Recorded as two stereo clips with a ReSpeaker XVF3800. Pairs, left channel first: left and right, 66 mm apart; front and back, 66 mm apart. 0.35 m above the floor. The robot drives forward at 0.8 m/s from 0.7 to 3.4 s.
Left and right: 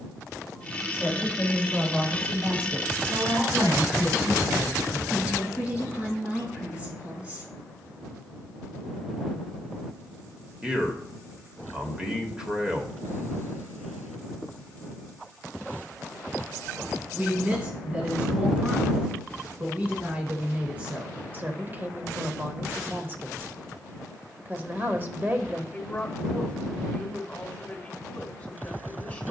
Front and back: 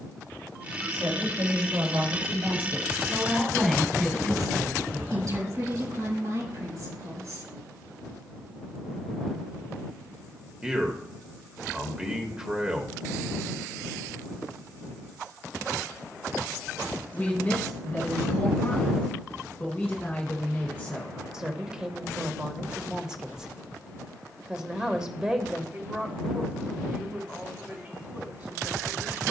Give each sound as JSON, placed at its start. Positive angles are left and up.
{"t": 0.9, "sound": "a woman speaking", "azimuth_deg": -165, "distance_m": 3.5}
{"t": 3.0, "sound": "a woman speaking", "azimuth_deg": -90, "distance_m": 3.5}
{"t": 5.1, "sound": "a woman speaking", "azimuth_deg": -155, "distance_m": 4.5}
{"t": 10.6, "sound": "a man speaking", "azimuth_deg": -130, "distance_m": 1.1}
{"t": 17.1, "sound": "a man speaking", "azimuth_deg": -45, "distance_m": 1.3}
{"t": 21.3, "sound": "a woman speaking", "azimuth_deg": -110, "distance_m": 1.0}
{"t": 25.7, "sound": "a woman speaking", "azimuth_deg": 140, "distance_m": 1.7}